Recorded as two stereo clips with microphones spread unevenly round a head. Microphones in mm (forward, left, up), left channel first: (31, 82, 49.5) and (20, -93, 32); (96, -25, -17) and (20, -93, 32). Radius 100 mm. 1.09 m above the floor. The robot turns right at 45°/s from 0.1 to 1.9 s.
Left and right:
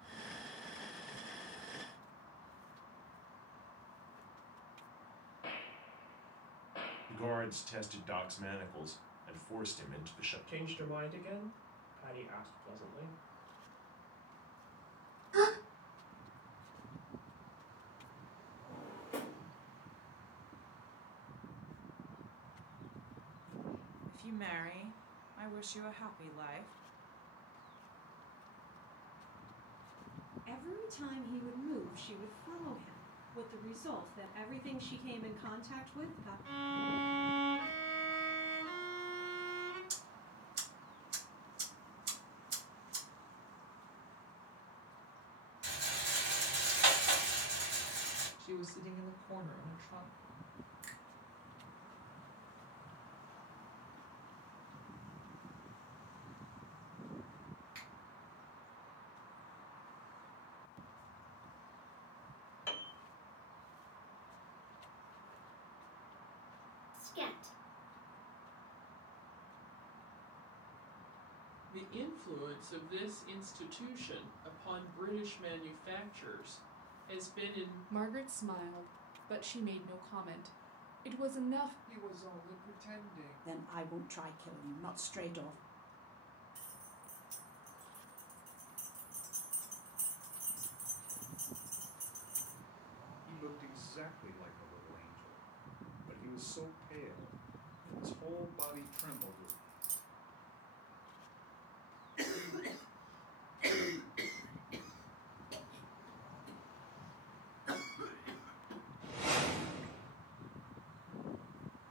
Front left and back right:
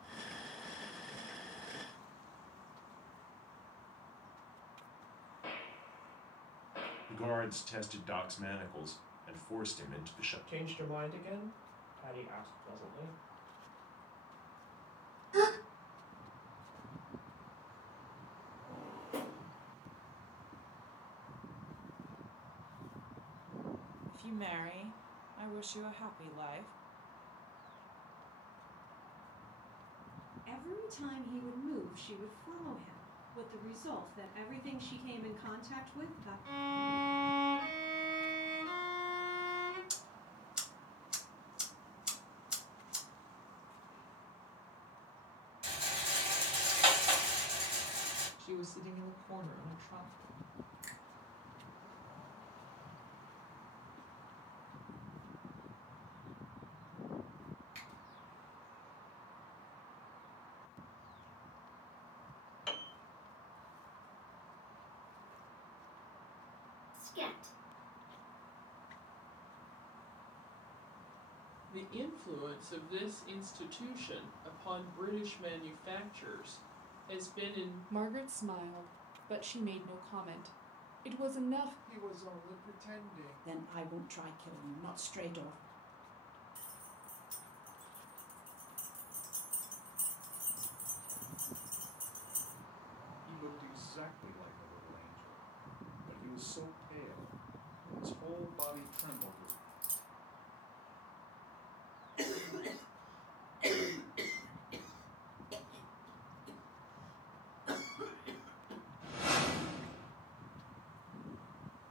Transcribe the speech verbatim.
The guards tested Doc's manacles and forced him into the shop. Changed your mind again? Patty asked pleasantly. If you marry, I wish you a happy life. Every time he would move, she would follow him, with the result that everything she came in contact with got... She was sitting in the corner in a trunk. The influence of this institution upon British manufacturers has been in... Margaret smiled, but she made no comment. It was enough. He was only pretending. Then I won't try killing him, not straight off. He looked exactly like a little angel, but he was so pale that his whole body trembled with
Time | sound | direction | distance
5.4 | a gunshot | 130° left | 0.9 m
7.1 | a man speaking | 15° right | 1.1 m
10.5 | a woman speaking | 135° right | 1.5 m
15.3 | a gasp | 120° right | 0.8 m
18.7 | a drawer | 160° left | 0.6 m
24.1 | a woman speaking | 100° right | 0.5 m
30.5 | a woman speaking | 140° right | 1.7 m
36.5 | a violin | 95° right | 2.0 m
39.9 | ticking | 65° right | 1.2 m
45.6 | a rattle | 100° right | 1.9 m
48.4 | a woman speaking | 115° right | 1.3 m
50.8 | a finger snap | 80° right | 0.8 m
57.8 | a finger snap | 140° right | 1.6 m
62.7 | a piano | 10° left | 0.8 m
66.9 | a woman speaking | 145° right | 1.4 m
71.7 | a woman speaking | 80° right | 1.4 m
77.9 | a woman speaking | 120° right | 0.5 m
81.9 | a woman speaking | 155° right | 1.2 m
83.5 | a woman speaking | 155° right | 0.5 m
86.5 | keys jangling | 100° right | 1.8 m
93.3 | a man speaking | 95° right | 1.0 m
98.6 | keys jangling | 90° right | 0.5 m
102.2 | a cough | 100° right | 1.5 m
109.0 | a whoosh | 150° right | 1.7 m